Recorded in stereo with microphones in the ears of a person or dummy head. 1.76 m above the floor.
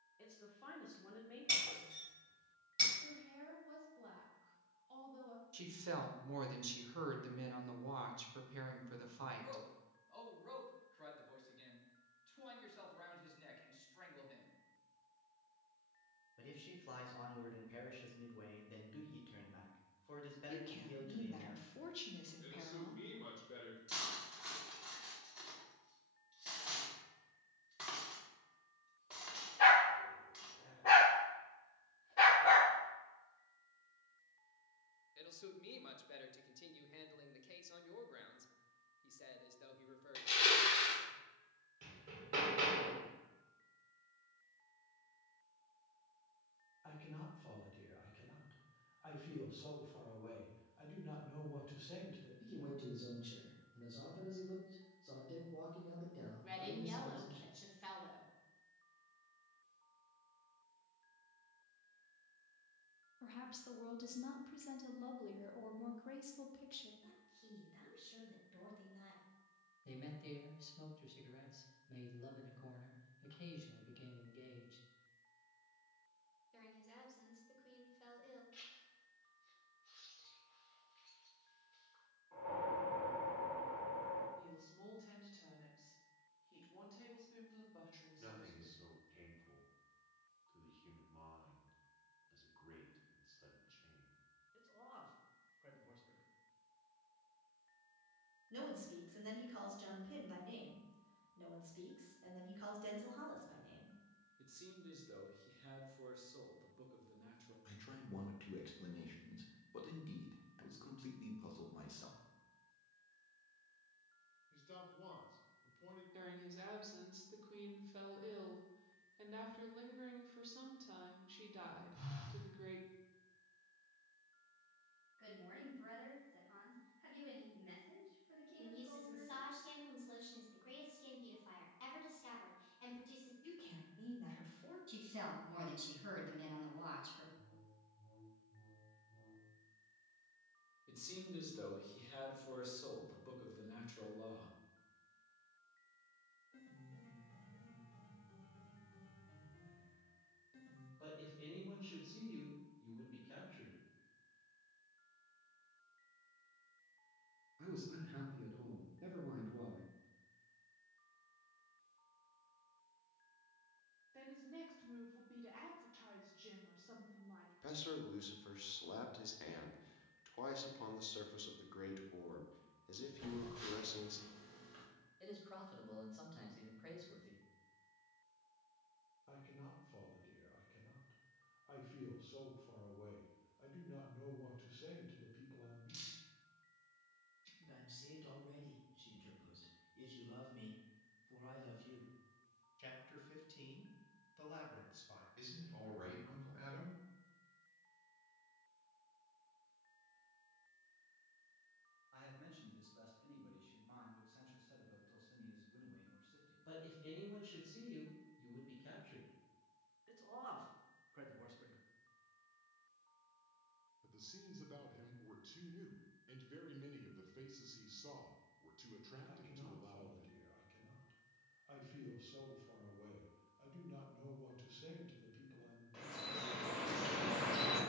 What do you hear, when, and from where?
0.2 s a woman speaking: 5° left (ahead or behind), 0.7 m
1.5 s breaking glass: 30° right (ahead or behind), 1.9 m
3.0 s a woman speaking: 40° right (ahead or behind), 1.5 m
5.5 s a woman speaking: 80° right, 0.6 m
9.4 s a man speaking: 10° left (ahead or behind), 1.4 m
16.4 s a man speaking: 40° left (ahead or behind), 0.9 m
20.5 s a woman speaking: 40° left (ahead or behind), 0.6 m
22.4 s a man speaking: 55° left (ahead or behind), 0.8 m
23.9 s cutlery clinking: 10° right (ahead or behind), 0.8 m
29.6 s a dog barking: 20° left (ahead or behind), 1.6 m
35.2 s a man speaking: 70° left (ahead or behind), 0.5 m
40.1 s crushing: 35° left (ahead or behind), 0.6 m
41.8 s hammering: 45° right (ahead or behind), 0.8 m
46.8 s a man speaking: 5° left (ahead or behind), 1.8 m
52.4 s a man speaking: 5° left (ahead or behind), 1.0 m
56.4 s a woman speaking: centre (ahead or behind), 0.8 m
63.2 s a woman speaking: 45° left (ahead or behind), 0.7 m
67.0 s a woman speaking: 45° right (ahead or behind), 1.4 m
69.8 s a man speaking: 60° left (ahead or behind), 1.0 m
76.5 s a woman speaking: centre (ahead or behind), 1.2 m
78.5 s a zipper: 5° left (ahead or behind), 1.8 m
82.3 s a whoosh: 15° right (ahead or behind), 1.7 m
84.4 s a woman speaking: 15° left (ahead or behind), 1.0 m
88.2 s a man speaking: 30° right (ahead or behind), 1.2 m
94.5 s a man speaking: 5° right (ahead or behind), 1.0 m
98.5 s a woman speaking: 75° right (ahead or behind), 1.3 m
104.4 s a man speaking: 50° right (ahead or behind), 0.6 m
107.7 s a man speaking: 30° left (ahead or behind), 0.6 m
114.5 s a man speaking: 50° left (ahead or behind), 0.9 m
116.1 s a woman speaking: 35° right (ahead or behind), 0.7 m
121.9 s a phone buzzing: 45° right (ahead or behind), 1.2 m
125.2 s a woman speaking: 45° right (ahead or behind), 1.8 m
128.6 s a woman speaking: 25° left (ahead or behind), 1.8 m
133.4 s a woman speaking: 10° left (ahead or behind), 1.0 m
134.9 s a woman speaking: 30° right (ahead or behind), 1.7 m
137.4 s a whoosh: 40° left (ahead or behind), 1.2 m
140.9 s a man speaking: 20° left (ahead or behind), 1.3 m
146.5 s a piano: 40° left (ahead or behind), 0.8 m
151.0 s a woman speaking: 15° left (ahead or behind), 1.6 m
157.6 s a man speaking: 40° right (ahead or behind), 0.7 m
164.1 s a woman speaking: 15° right (ahead or behind), 0.8 m
167.6 s a man speaking: 70° left (ahead or behind), 0.6 m
173.2 s a phone buzzing: 40° right (ahead or behind), 1.0 m
175.2 s a man speaking: 5° right (ahead or behind), 1.0 m
179.3 s a man speaking: 20° left (ahead or behind), 0.6 m
185.9 s dripping: 35° right (ahead or behind), 1.1 m
187.6 s a man speaking: 50° right (ahead or behind), 1.7 m
192.8 s a man speaking: 45° left (ahead or behind), 1.2 m
195.4 s a man speaking: 60° right (ahead or behind), 1.3 m
202.1 s a man speaking: 55° right (ahead or behind), 1.3 m
206.7 s a woman speaking: 45° left (ahead or behind), 1.1 m
210.1 s a man speaking: 55° right (ahead or behind), 0.6 m
214.0 s a man speaking: 25° right (ahead or behind), 0.6 m
219.3 s a man speaking: 40° right (ahead or behind), 1.4 m
225.9 s dripping: centre (ahead or behind), 1.3 m